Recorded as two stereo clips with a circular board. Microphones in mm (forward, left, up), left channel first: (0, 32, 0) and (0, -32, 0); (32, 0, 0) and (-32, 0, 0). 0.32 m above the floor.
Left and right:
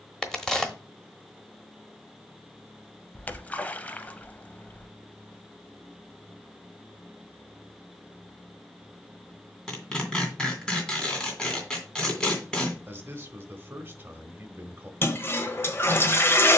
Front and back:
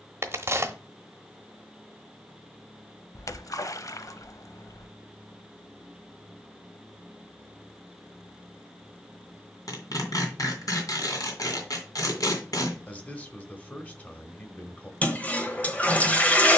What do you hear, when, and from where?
0.2 s a crack: 165° left, 1.0 m
3.1 s a splash: 25° left, 0.5 m
9.7 s tearing paper: 10° left, 2.5 m
12.9 s a man speaking: 55° right, 1.2 m
15.0 s a toilet flushing: 60° left, 1.1 m